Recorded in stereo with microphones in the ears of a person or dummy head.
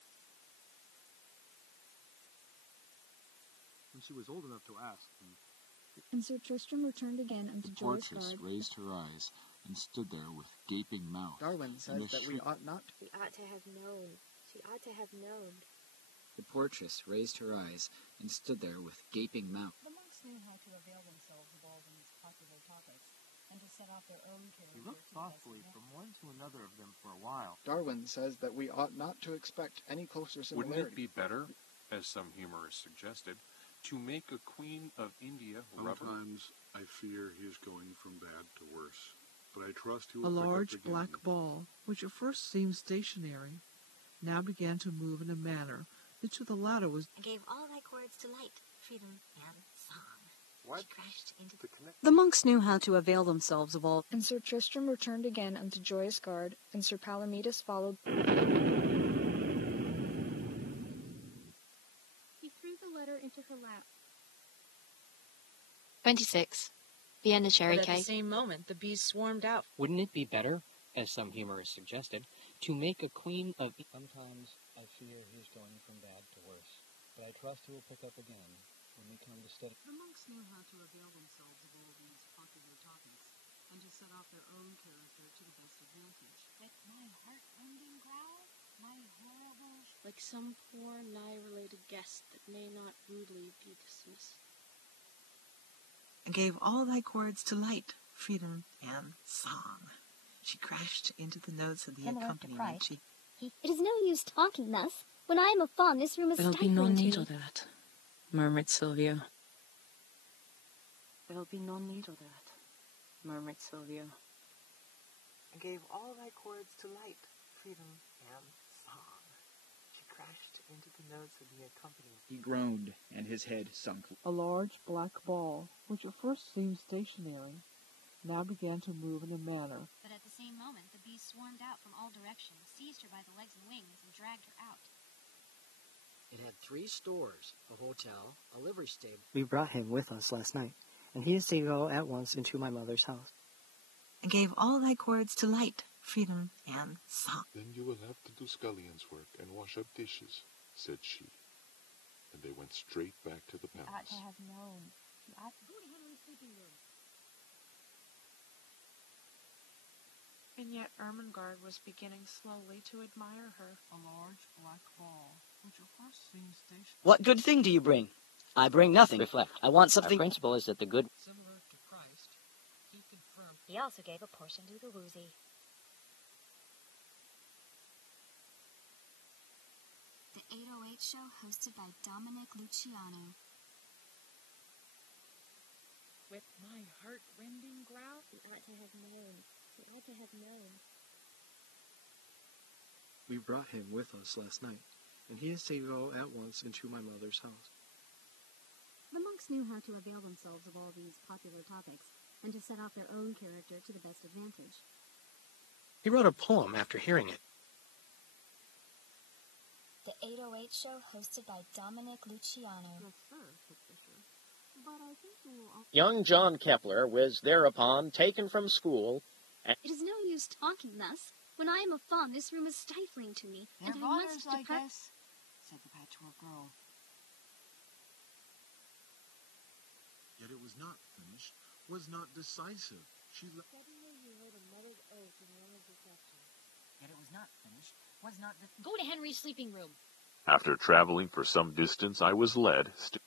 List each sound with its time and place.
3.9 s a man speaking: 30° right (ahead or behind); by 6.0 s 20° right (ahead or behind)
6.1 s a woman speaking: 60° right (ahead or behind)
7.6 s a man speaking: 35° right (ahead or behind)
11.4 s a man speaking: 55° left (ahead or behind)
13.0 s a woman speaking: 55° right (ahead or behind)
16.4 s a man speaking: 80° right
19.8 s a woman speaking: 50° right (ahead or behind)
24.7 s a man speaking: 25° right (ahead or behind)
27.7 s a man speaking: 45° left (ahead or behind)
30.5 s a man speaking: 45° left (ahead or behind)
35.8 s a man speaking: 80° right
40.2 s a woman speaking: 70° right (ahead or behind)
47.2 s a woman speaking: 70° right (ahead or behind)
50.6 s a man speaking: 25° right (ahead or behind)
52.0 s a woman speaking: 65° left (ahead or behind)
54.1 s a woman speaking: 15° left (ahead or behind)
58.1 s an explosion: 40° right (ahead or behind)
62.4 s a woman speaking: 55° right (ahead or behind)
66.0 s a woman speaking: 60° left (ahead or behind)
67.7 s a woman speaking: 50° right (ahead or behind)
69.8 s a man speaking: 40° right (ahead or behind)
73.9 s a man speaking: 25° right (ahead or behind)
79.8 s a woman speaking: 70° right (ahead or behind)
86.6 s a woman speaking: 50° right (ahead or behind)
90.0 s a woman speaking: 45° right (ahead or behind)
96.3 s a woman speaking: 80° right
102.0 s a woman speaking: 5° right (ahead or behind)
103.6 s a woman speaking: 15° left (ahead or behind)
106.4 s a woman speaking: 45° left (ahead or behind)
111.3 s a woman speaking: 20° right (ahead or behind)
115.5 s a woman speaking: 10° left (ahead or behind)
122.3 s a man speaking: 50° right (ahead or behind)
124.2 s a woman speaking: 40° right (ahead or behind)
130.0 s a woman speaking: 75° left (ahead or behind)
136.3 s a man speaking: 80° right
139.3 s a man speaking: 10° right (ahead or behind)
144.2 s a woman speaking: 90° right
147.5 s a man speaking: 50° left (ahead or behind)
153.7 s a woman speaking: 10° right (ahead or behind)
155.6 s a woman speaking: 25° left (ahead or behind)
160.6 s a woman speaking: 70° left (ahead or behind)
163.9 s a woman speaking: 55° left (ahead or behind)
167.1 s a man speaking: 85° left
169.2 s a man speaking: 20° left (ahead or behind)
171.2 s a woman speaking: 75° right (ahead or behind)
173.7 s a woman speaking: 15° right (ahead or behind)
180.3 s a woman speaking: 90° right
186.3 s a woman speaking: 10° right (ahead or behind)
188.3 s a woman speaking: 45° right (ahead or behind)
193.3 s a man speaking: 70° right (ahead or behind)
199.1 s a woman speaking: 80° right
206.1 s a man speaking: 70° left (ahead or behind)
210.1 s a woman speaking: 35° right (ahead or behind)
213.0 s a woman speaking: 25° right (ahead or behind)
215.9 s a man speaking: 15° right (ahead or behind)
219.8 s a woman speaking: 65° right (ahead or behind)
223.8 s a woman speaking: 70° left (ahead or behind)
230.4 s a man speaking: 60° right (ahead or behind)
233.7 s a woman speaking: 40° right (ahead or behind)
237.0 s a man speaking: 45° left (ahead or behind)
238.8 s a woman speaking: 35° left (ahead or behind)
240.5 s a man speaking: 10° left (ahead or behind)